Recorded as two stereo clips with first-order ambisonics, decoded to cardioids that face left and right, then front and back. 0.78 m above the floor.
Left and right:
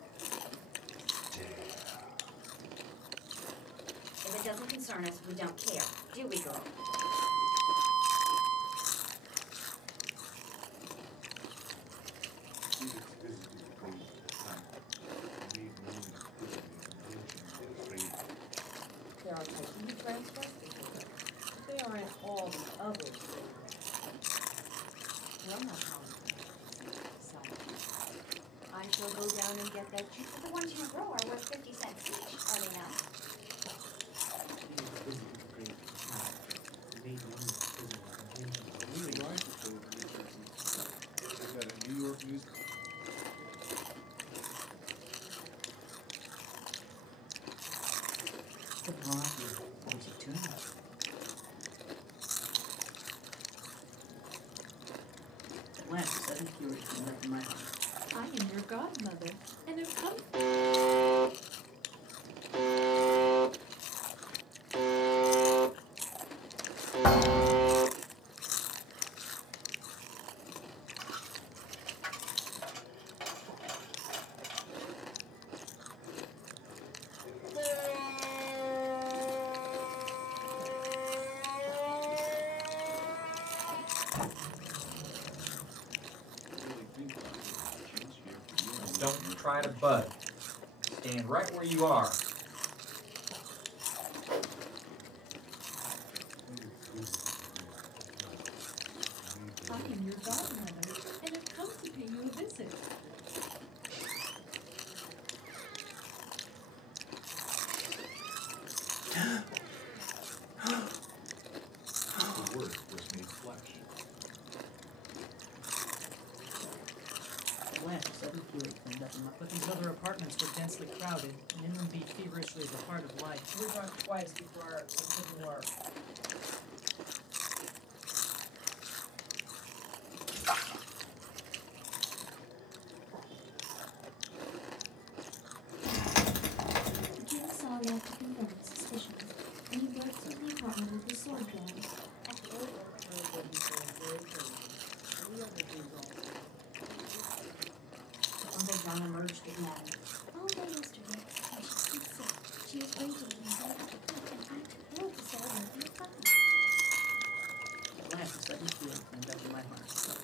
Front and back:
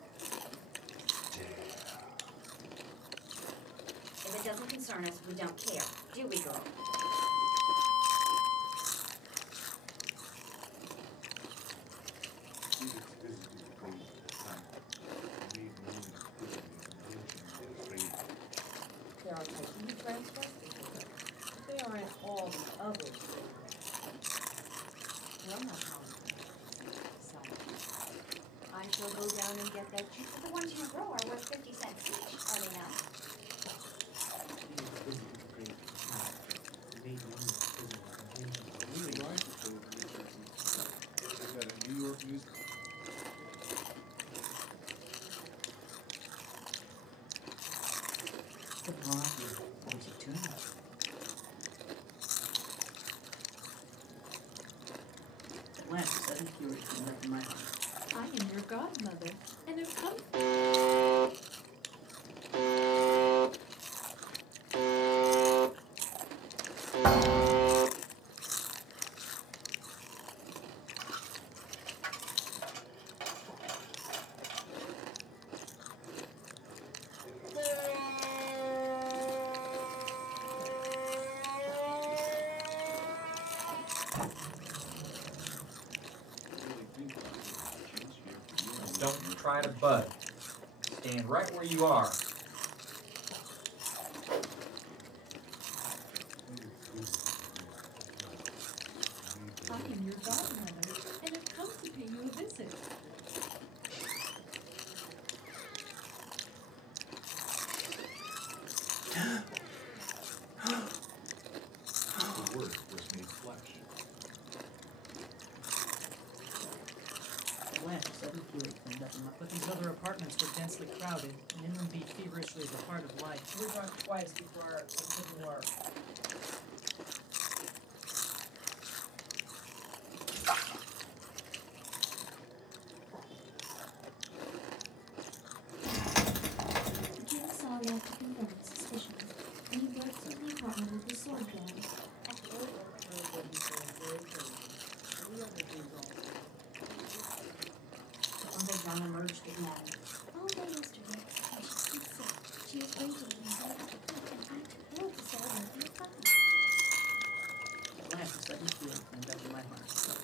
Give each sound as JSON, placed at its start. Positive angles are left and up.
{"t": 1.3, "sound": "whispering", "azimuth_deg": 135, "distance_m": 1.8}
{"t": 4.2, "sound": "a woman speaking", "azimuth_deg": 155, "distance_m": 1.6}
{"t": 6.8, "sound": "a violin", "azimuth_deg": -45, "distance_m": 0.7}
{"t": 12.8, "sound": "a man speaking", "azimuth_deg": -10, "distance_m": 0.6}
{"t": 19.2, "sound": "a woman speaking", "azimuth_deg": 55, "distance_m": 1.0}
{"t": 25.4, "sound": "a woman speaking", "azimuth_deg": 45, "distance_m": 0.8}
{"t": 30.3, "sound": "a woman speaking", "azimuth_deg": 140, "distance_m": 1.6}
{"t": 34.7, "sound": "a man speaking", "azimuth_deg": 0, "distance_m": 0.9}
{"t": 38.8, "sound": "a man speaking", "azimuth_deg": 50, "distance_m": 0.6}
{"t": 42.5, "sound": "a bell", "azimuth_deg": 125, "distance_m": 1.5}
{"t": 48.9, "sound": "a woman speaking", "azimuth_deg": -15, "distance_m": 0.5}
{"t": 55.8, "sound": "a man speaking", "azimuth_deg": 160, "distance_m": 1.2}
{"t": 58.1, "sound": "a woman speaking", "azimuth_deg": -45, "distance_m": 0.7}
{"t": 60.3, "sound": "a buzzer", "azimuth_deg": -165, "distance_m": 0.6}
{"t": 67.0, "sound": "a thud", "azimuth_deg": 130, "distance_m": 1.3}
{"t": 71.0, "sound": "a dropped coin", "azimuth_deg": -170, "distance_m": 1.1}
{"t": 77.5, "sound": "a shout", "azimuth_deg": 130, "distance_m": 1.6}
{"t": 84.1, "sound": "a sliding door", "azimuth_deg": 140, "distance_m": 1.6}
{"t": 86.5, "sound": "a man speaking", "azimuth_deg": 45, "distance_m": 0.7}
{"t": 88.8, "sound": "a man speaking", "azimuth_deg": 175, "distance_m": 1.5}
{"t": 94.3, "sound": "a whoosh", "azimuth_deg": -150, "distance_m": 0.9}
{"t": 96.5, "sound": "a man speaking", "azimuth_deg": 115, "distance_m": 0.9}
{"t": 99.7, "sound": "a woman speaking", "azimuth_deg": 155, "distance_m": 0.9}
{"t": 103.9, "sound": "a squeak", "azimuth_deg": -65, "distance_m": 0.6}
{"t": 109.1, "sound": "a gasp", "azimuth_deg": 65, "distance_m": 0.7}
{"t": 112.3, "sound": "a man speaking", "azimuth_deg": 170, "distance_m": 0.8}
{"t": 117.7, "sound": "a man speaking", "azimuth_deg": 80, "distance_m": 0.7}
{"t": 119.4, "sound": "a man speaking", "azimuth_deg": 115, "distance_m": 0.5}
{"t": 123.5, "sound": "a woman speaking", "azimuth_deg": 150, "distance_m": 1.5}
{"t": 130.3, "sound": "a splash", "azimuth_deg": 175, "distance_m": 0.7}
{"t": 135.8, "sound": "chewing", "azimuth_deg": 80, "distance_m": 0.8}
{"t": 137.2, "sound": "a woman speaking", "azimuth_deg": 70, "distance_m": 0.9}
{"t": 142.4, "sound": "a woman speaking", "azimuth_deg": 130, "distance_m": 0.8}
{"t": 148.5, "sound": "a woman speaking", "azimuth_deg": 145, "distance_m": 1.5}
{"t": 150.3, "sound": "a woman speaking", "azimuth_deg": 40, "distance_m": 0.8}
{"t": 156.2, "sound": "a bell", "azimuth_deg": 175, "distance_m": 1.6}
{"t": 158.0, "sound": "a man speaking", "azimuth_deg": 70, "distance_m": 0.8}